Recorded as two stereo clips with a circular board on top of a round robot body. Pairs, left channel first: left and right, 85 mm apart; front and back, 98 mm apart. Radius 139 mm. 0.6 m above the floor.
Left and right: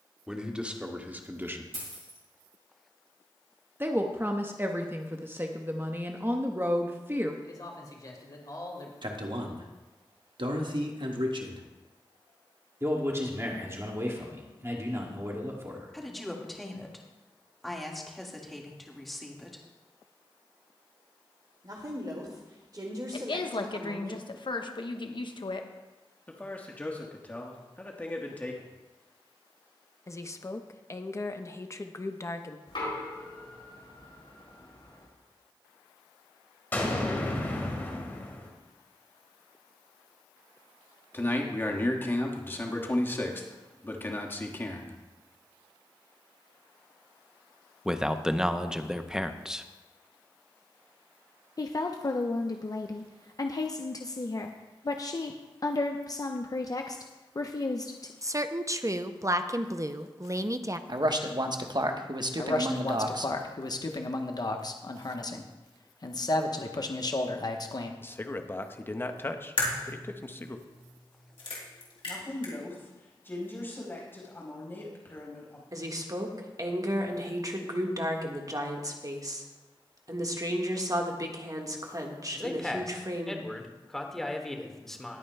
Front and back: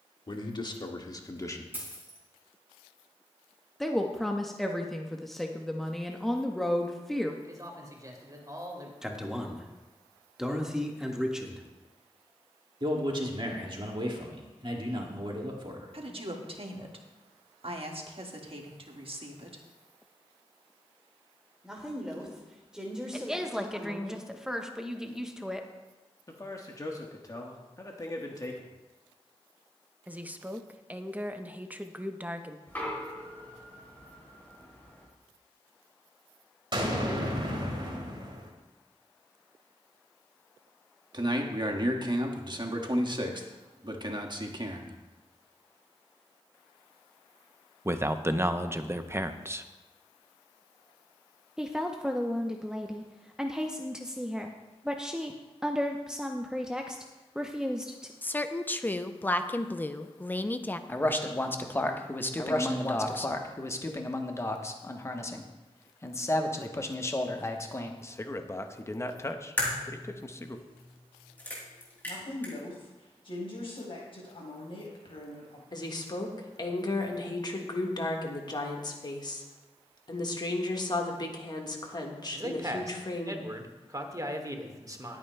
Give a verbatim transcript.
when he discovered his condition. They will promise everything for the sake of the money, and on the road, fear. It is often suggested that all the... Chapter one. Dorothy and Richard. The old witch's mare has run away from me, and I do not know where to look for her. How did you obtain it? I asked, hesitating to receive it. Nothing loath, Ginger... It is like a dream just at first, but you get used to it. So far as Sir Joseph could tell, not a thing had been taken. As he spoke, anger and hatred grew darkened. Tonight we are near camp, December twenty-sixth, but cannot see Karen. Without the knowledge of their parents. He felt for the wounded lady and hastened to see her, but she, under some pretext, refused. Certain true, black and blue, lay me down. I rushed at once to Clark, who was stooping among the dogs. To Clark, who was stooping among the dogs, unharnessing, and savagely pushing his shoulder. I exclaimed, "Cigarette box he did not touch, but he took some cigarette." Nothing loath, Ginger selected an ornate pyramid. As he spoke, anger and hatred grew dark in the giant's face, and the stranger saw the big hands clench. As they passed, Edward caught the eye of Edith and smiled.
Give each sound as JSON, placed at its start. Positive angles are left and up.
{"t": 0.3, "sound": "a man speaking", "azimuth_deg": -10, "distance_m": 1.6}
{"t": 1.7, "sound": "a dropped coin", "azimuth_deg": -110, "distance_m": 3.5}
{"t": 3.8, "sound": "a woman speaking", "azimuth_deg": -85, "distance_m": 1.0}
{"t": 7.4, "sound": "a man speaking", "azimuth_deg": 130, "distance_m": 2.5}
{"t": 9.0, "sound": "a man speaking", "azimuth_deg": -95, "distance_m": 1.6}
{"t": 12.8, "sound": "a man speaking", "azimuth_deg": -145, "distance_m": 2.0}
{"t": 15.9, "sound": "a woman speaking", "azimuth_deg": 180, "distance_m": 1.7}
{"t": 21.6, "sound": "a woman speaking", "azimuth_deg": -100, "distance_m": 1.7}
{"t": 23.1, "sound": "a woman speaking", "azimuth_deg": 95, "distance_m": 1.2}
{"t": 26.3, "sound": "a man speaking", "azimuth_deg": 30, "distance_m": 1.2}
{"t": 30.1, "sound": "a woman speaking", "azimuth_deg": 115, "distance_m": 0.9}
{"t": 32.7, "sound": "knocking", "azimuth_deg": 70, "distance_m": 4.0}
{"t": 36.7, "sound": "an explosion", "azimuth_deg": 155, "distance_m": 2.0}
{"t": 41.1, "sound": "a man speaking", "azimuth_deg": 150, "distance_m": 1.5}
{"t": 47.9, "sound": "a man speaking", "azimuth_deg": -165, "distance_m": 0.7}
{"t": 51.6, "sound": "a woman speaking", "azimuth_deg": 100, "distance_m": 0.8}
{"t": 58.2, "sound": "a woman speaking", "azimuth_deg": -65, "distance_m": 0.6}
{"t": 60.9, "sound": "a man speaking", "azimuth_deg": -65, "distance_m": 1.2}
{"t": 62.4, "sound": "a man speaking", "azimuth_deg": 60, "distance_m": 1.0}
{"t": 68.0, "sound": "a man speaking", "azimuth_deg": 45, "distance_m": 1.0}
{"t": 69.6, "sound": "a crack", "azimuth_deg": 70, "distance_m": 2.5}
{"t": 72.0, "sound": "a woman speaking", "azimuth_deg": 25, "distance_m": 4.5}
{"t": 75.7, "sound": "a woman speaking", "azimuth_deg": -45, "distance_m": 1.6}
{"t": 82.3, "sound": "a man speaking", "azimuth_deg": 170, "distance_m": 1.4}